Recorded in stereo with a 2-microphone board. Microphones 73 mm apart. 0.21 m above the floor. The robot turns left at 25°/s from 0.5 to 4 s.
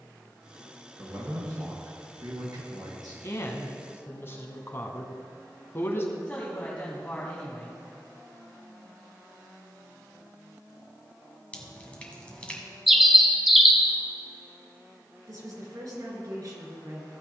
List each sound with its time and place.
1.0 s a man speaking: 50° right, 3.5 m; by 3.1 s 105° right, 3.5 m
3.2 s a woman speaking: 40° left (ahead or behind), 1.4 m; by 6.0 s 35° left (ahead or behind), 1.4 m
6.2 s a man speaking: 20° left (ahead or behind), 1.7 m
11.5 s dripping: 15° left (ahead or behind), 1.5 m
12.9 s a bird: 5° right (ahead or behind), 1.0 m
15.3 s a woman speaking: 55° right (ahead or behind), 3 m